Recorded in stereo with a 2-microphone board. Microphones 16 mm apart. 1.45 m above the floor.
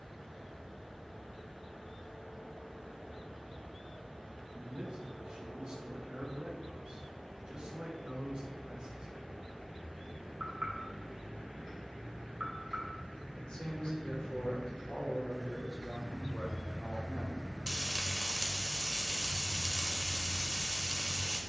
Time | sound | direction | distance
4.5 | a man speaking | 65° right (ahead or behind) | 4 m
10.4 | knocking | 50° right (ahead or behind) | 4 m
13.4 | a man speaking | 55° left (ahead or behind) | 3 m
17.7 | frying | 40° right (ahead or behind) | 1.6 m